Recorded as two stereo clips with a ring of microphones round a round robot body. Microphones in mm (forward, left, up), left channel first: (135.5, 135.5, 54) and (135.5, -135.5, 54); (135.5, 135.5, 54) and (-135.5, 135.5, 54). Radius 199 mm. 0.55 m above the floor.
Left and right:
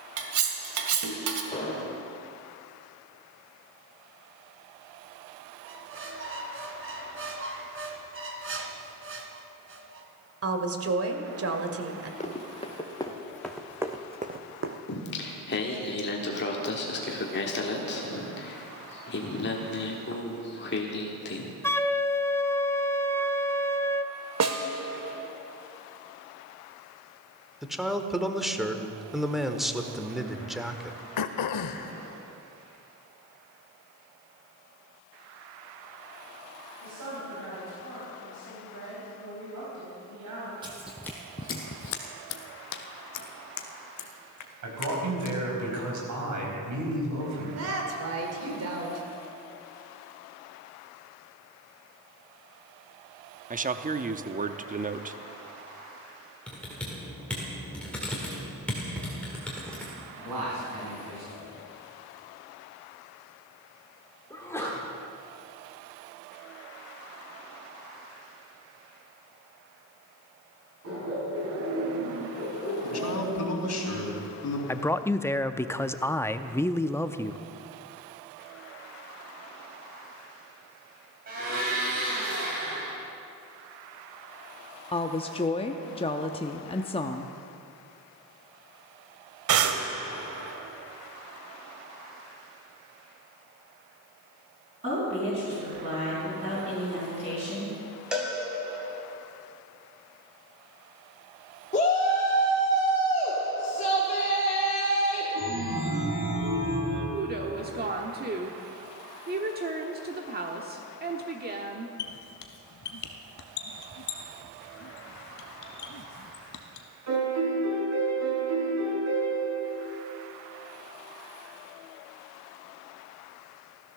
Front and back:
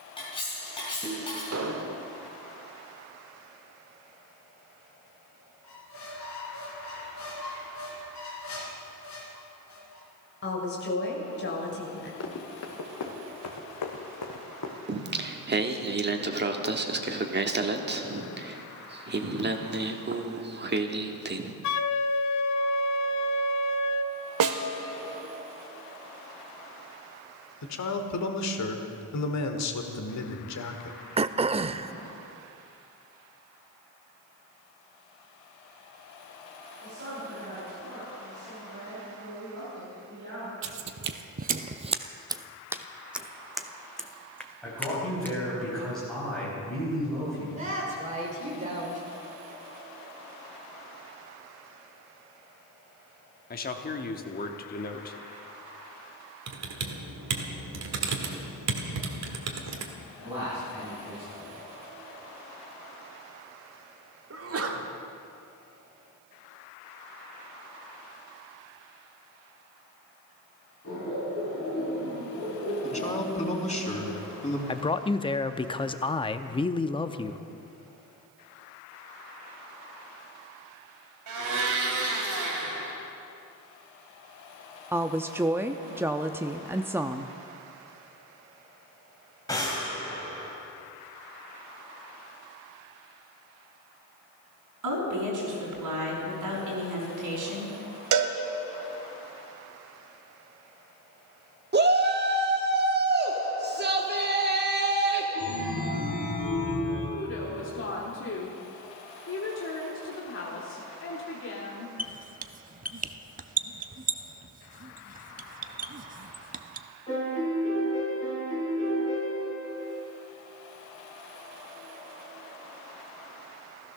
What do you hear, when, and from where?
0.2 s cutlery clinking: 75° right, 1.9 m
1.5 s an explosion: 160° left, 1.6 m
5.6 s a squeak: 45° right, 2 m
10.4 s a woman speaking: 55° right, 2 m
12.2 s running footsteps: 25° left, 3.5 m; by 14.8 s 55° right, 1.6 m
14.9 s singing: 135° left, 1.4 m
21.6 s a flute: 10° left, 1.3 m
24.4 s a snare drum: 145° right, 0.5 m
27.6 s a man speaking: straight ahead, 1.6 m
31.2 s throat clearing: 110° left, 0.5 m
36.8 s a woman speaking: 120° right, 4 m
40.6 s footsteps: 160° right, 0.7 m; by 45.4 s 85° left, 2 m
44.6 s a man speaking: 90° right, 4.5 m
47.5 s a woman speaking: 115° right, 2.5 m
53.5 s a man speaking: 40° right, 0.9 m
56.5 s typing on a keyboard: 175° left, 1.7 m
60.2 s a man speaking: 100° right, 6 m
64.3 s a sneeze: 170° left, 1.6 m
70.8 s laughter: 65° right, 6.5 m
72.8 s a man speaking: 65° left, 3.5 m
74.7 s a man speaking: 25° left, 0.6 m
81.3 s a blender: 155° right, 2.5 m
84.9 s a woman speaking: 110° left, 0.6 m
89.5 s breathing: 80° right, 1.5 m
94.8 s a woman speaking: 165° right, 5 m
98.1 s a cowbell: straight behind, 1.6 m
101.7 s a shout: 145° left, 1.5 m
105.3 s a chime: 45° right, 5 m
107.1 s a woman speaking: 40° right, 1.4 m
112.0 s a squeak: 120° left, 0.7 m
117.1 s a piano: 75° right, 5 m